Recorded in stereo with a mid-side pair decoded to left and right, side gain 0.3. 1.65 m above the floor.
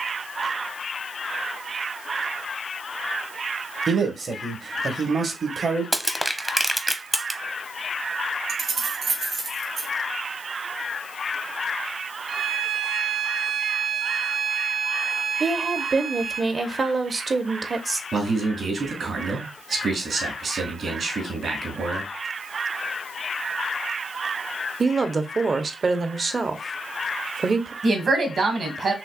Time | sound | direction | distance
3.9 | a man speaking | 60° right | 1.6 m
5.9 | crushing | 15° right | 0.9 m
8.5 | keys jangling | 70° right | 2.0 m
12.3 | a violin | 70° right | 2.5 m
15.4 | a woman speaking | 50° right | 1.1 m
18.1 | a man speaking | 65° right | 2.5 m
24.8 | a woman speaking | 50° right | 1.0 m
27.8 | a woman speaking | 65° right | 2 m